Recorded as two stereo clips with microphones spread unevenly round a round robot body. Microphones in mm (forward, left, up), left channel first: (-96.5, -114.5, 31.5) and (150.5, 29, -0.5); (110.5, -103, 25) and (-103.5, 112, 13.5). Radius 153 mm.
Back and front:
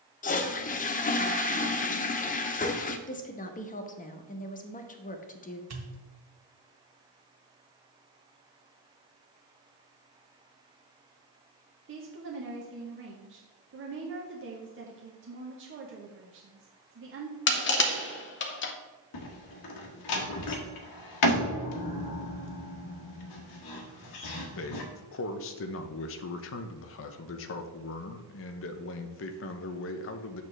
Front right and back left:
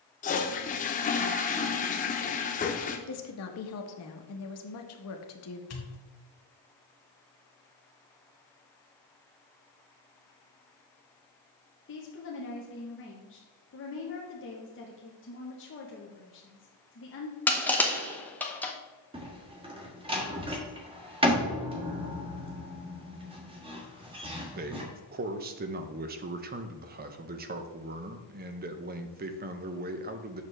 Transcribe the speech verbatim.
This could not be helped now, and there was much work to do. These preliminaries being arranged, the remainder of the day was dedicated to more mature deliberations, to the un- They, of course, did not wish to return to the hut of their charcoal burner, and at length they found their way out of the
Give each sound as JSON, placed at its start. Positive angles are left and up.
{"t": 0.2, "sound": "a toilet flushing", "azimuth_deg": -100, "distance_m": 0.6}
{"t": 3.1, "sound": "a woman speaking", "azimuth_deg": -85, "distance_m": 1.0}
{"t": 5.7, "sound": "a pop", "azimuth_deg": -5, "distance_m": 1.5}
{"t": 11.9, "sound": "a woman speaking", "azimuth_deg": 0, "distance_m": 1.0}
{"t": 17.5, "sound": "crushing", "azimuth_deg": -130, "distance_m": 0.8}
{"t": 19.1, "sound": "a door slam", "azimuth_deg": -150, "distance_m": 1.2}
{"t": 24.6, "sound": "a man speaking", "azimuth_deg": 180, "distance_m": 0.6}